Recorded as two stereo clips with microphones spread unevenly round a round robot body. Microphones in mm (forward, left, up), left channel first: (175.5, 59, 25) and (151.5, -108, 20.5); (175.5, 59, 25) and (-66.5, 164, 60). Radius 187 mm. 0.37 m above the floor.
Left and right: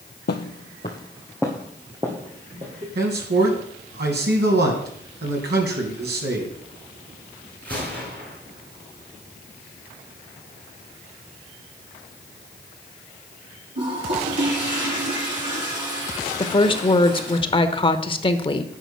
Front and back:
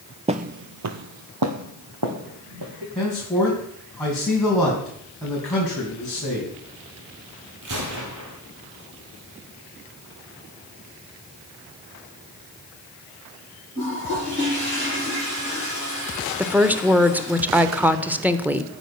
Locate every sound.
0.3 s footsteps: 95° left, 0.7 m; by 2.9 s 170° right, 2.5 m
3.0 s a man speaking: 110° right, 3 m
7.6 s a gunshot: 165° right, 3 m
13.8 s a toilet flushing: 140° right, 8 m
16.4 s a woman speaking: 65° left, 1.0 m